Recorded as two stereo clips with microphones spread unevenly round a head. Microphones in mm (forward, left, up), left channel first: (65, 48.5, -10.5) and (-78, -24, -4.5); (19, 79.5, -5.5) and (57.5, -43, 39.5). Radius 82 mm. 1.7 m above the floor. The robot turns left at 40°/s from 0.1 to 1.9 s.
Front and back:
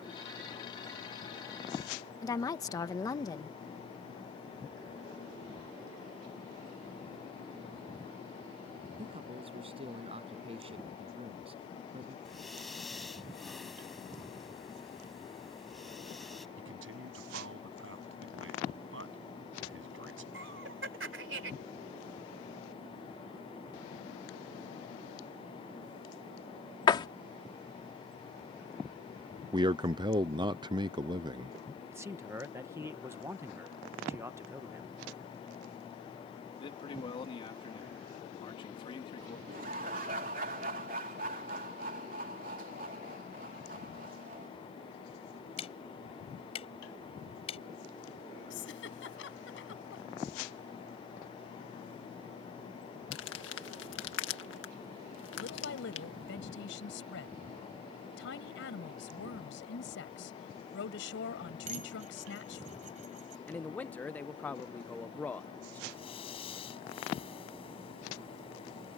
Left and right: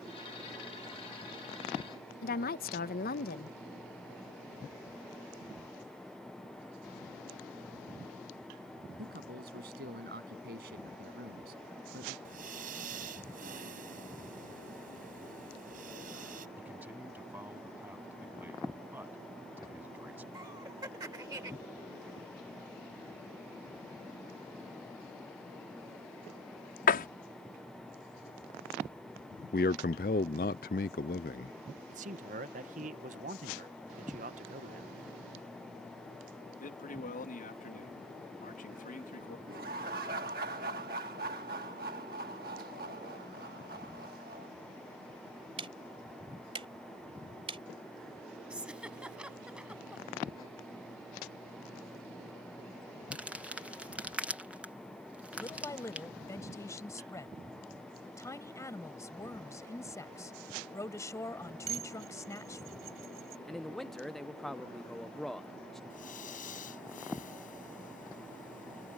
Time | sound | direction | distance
2.2 | a woman speaking | 95° left | ?
9.0 | a man speaking | 95° right | ?
12.2 | breathing | 60° right | ?
16.6 | a man speaking | 150° right | ?
20.3 | laughter | 140° right | ?
26.9 | a door slam | 90° left | ?
29.5 | a man speaking | 145° left | ?
31.9 | a man speaking | 80° right | ?
36.6 | a man speaking | 85° left | ?
39.5 | laughter | 110° right | ?
45.6 | ticking | 30° right | ?
48.5 | a giggle | 5° left | ?
53.1 | crumpling | 10° left | ?
55.4 | a woman speaking | 35° left | ?
61.7 | dishes clattering | 105° right | ?
63.5 | a man speaking | 45° right | ?
65.9 | breathing | 85° left | ?